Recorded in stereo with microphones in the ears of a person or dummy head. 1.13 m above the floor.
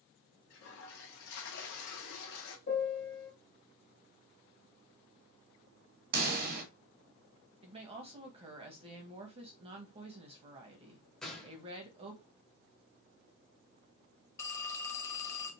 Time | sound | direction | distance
0.5 | a toilet flushing | 60° left (ahead or behind) | 1.3 m
2.7 | a piano | 55° left (ahead or behind) | 1.4 m
6.1 | a pop | 50° right (ahead or behind) | 1.5 m
7.6 | a woman speaking | 30° right (ahead or behind) | 1.2 m
11.2 | a gunshot | centre (ahead or behind) | 1.1 m
14.4 | a phone ringing | 20° left (ahead or behind) | 0.9 m